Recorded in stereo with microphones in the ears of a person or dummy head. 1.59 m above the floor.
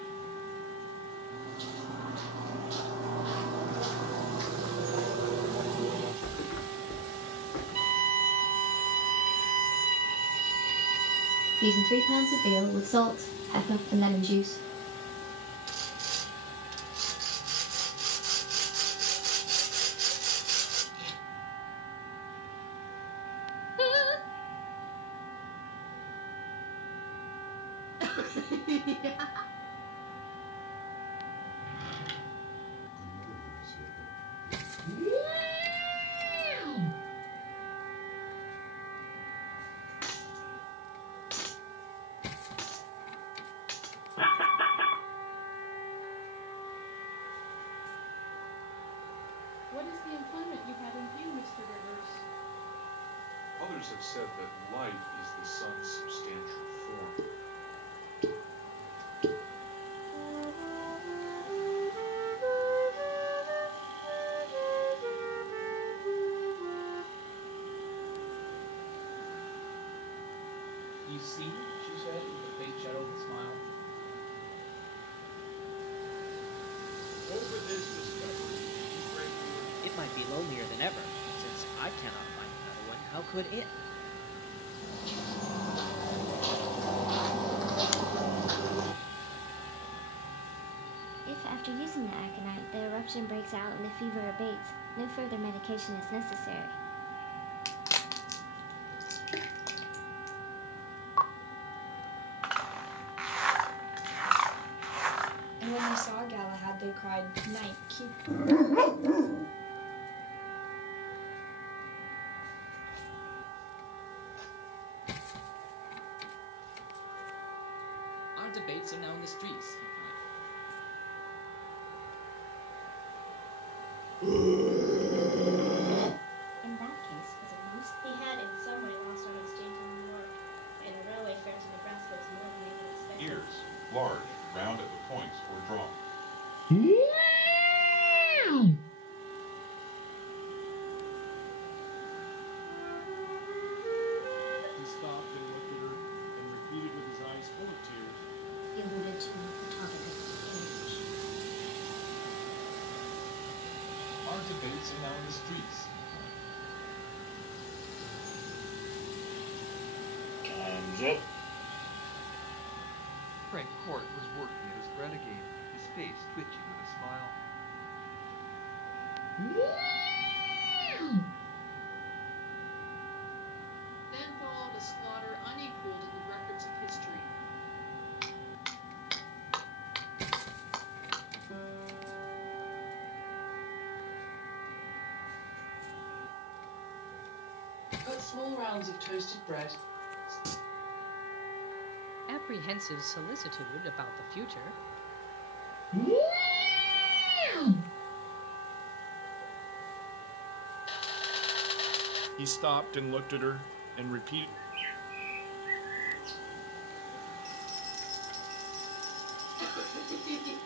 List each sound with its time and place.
1.3 s footsteps: 20° right (ahead or behind), 1.8 m; by 6.1 s 30° right (ahead or behind), 3.5 m
6.2 s a thud: 45° left (ahead or behind), 1.7 m
7.8 s a violin: 40° right (ahead or behind), 0.7 m
11.6 s a woman speaking: 30° right (ahead or behind), 2.5 m
15.7 s sawing: 50° right (ahead or behind), 1.4 m
20.9 s tape being pulled: 30° right (ahead or behind), 6 m
23.8 s singing: 30° left (ahead or behind), 0.5 m
28.0 s laughter: 60° right (ahead or behind), 0.9 m
31.6 s a drawer: 65° right (ahead or behind), 3.5 m
33.0 s a man speaking: 20° left (ahead or behind), 8 m
34.8 s a scream: 15° right (ahead or behind), 8.5 m
40.0 s a dropped coin: 10° left (ahead or behind), 1.6 m
44.2 s an alarm: 25° left (ahead or behind), 2.5 m
49.7 s a woman speaking: 15° left (ahead or behind), 2.0 m
53.6 s a man speaking: 35° right (ahead or behind), 4 m
57.2 s a pop: 40° right (ahead or behind), 1.4 m
60.1 s a flute: 15° right (ahead or behind), 0.7 m
71.0 s a man speaking: 15° right (ahead or behind), 6.5 m
77.3 s a man speaking: 5° left (ahead or behind), 5 m
79.8 s a man speaking: 15° left (ahead or behind), 0.5 m
84.8 s footsteps: 30° left (ahead or behind), 2.5 m; by 88.9 s 20° right (ahead or behind), 3.5 m
87.9 s a finger snap: 70° left (ahead or behind), 0.6 m
91.3 s a woman speaking: 40° right (ahead or behind), 1.1 m
97.7 s a crack: 15° left (ahead or behind), 0.9 m
102.4 s a zipper: 10° right (ahead or behind), 0.7 m
105.6 s a woman speaking: 40° right (ahead or behind), 3 m
108.3 s a dog barking: 5° left (ahead or behind), 1.1 m
112.8 s keys jangling: 15° right (ahead or behind), 2.5 m
118.4 s a man speaking: 70° left (ahead or behind), 1.7 m
124.2 s a scream: 40° right (ahead or behind), 4.5 m
126.6 s a woman speaking: 25° right (ahead or behind), 2.5 m
128.0 s a woman speaking: 10° right (ahead or behind), 6 m
133.2 s a man speaking: 5° right (ahead or behind), 8 m
136.7 s a scream: 40° left (ahead or behind), 0.7 m
142.7 s a flute: 40° right (ahead or behind), 4 m
144.8 s a man speaking: 60° left (ahead or behind), 0.7 m
148.8 s a woman speaking: 75° left (ahead or behind), 2 m
154.2 s a man speaking: 20° left (ahead or behind), 8.5 m
160.4 s a man speaking: 10° left (ahead or behind), 2.5 m
163.5 s a woman speaking: 10° left (ahead or behind), 1.2 m
169.4 s a scream: 55° left (ahead or behind), 1.6 m
174.1 s a woman speaking: 65° left (ahead or behind), 2 m
178.2 s a clap: centre (ahead or behind), 1.7 m
181.5 s a guitar: 10° right (ahead or behind), 2.5 m
188.0 s a woman speaking: 15° left (ahead or behind), 7 m
190.4 s singing: 70° right (ahead or behind), 1.6 m
192.3 s a man speaking: 55° right (ahead or behind), 0.6 m
195.9 s a scream: 15° left (ahead or behind), 7.5 m
200.9 s a camera shutter: 30° left (ahead or behind), 0.6 m
202.4 s a man speaking: 75° right (ahead or behind), 0.8 m
204.6 s a bird: 75° right (ahead or behind), 3 m
207.4 s keys jangling: 50° right (ahead or behind), 3 m
209.6 s laughter: 15° right (ahead or behind), 8.5 m